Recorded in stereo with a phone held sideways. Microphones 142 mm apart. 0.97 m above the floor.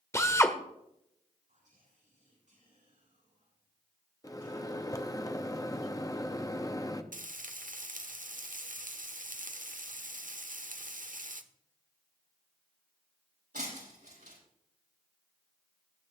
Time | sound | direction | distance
0.1 | a drill | 20° left (ahead or behind) | 1.3 m
1.5 | whispering | 65° right (ahead or behind) | 8.5 m
4.2 | a microwave | 25° left (ahead or behind) | 0.9 m
7.1 | frying | 70° right (ahead or behind) | 1.1 m
13.5 | breaking glass | 80° right | 7 m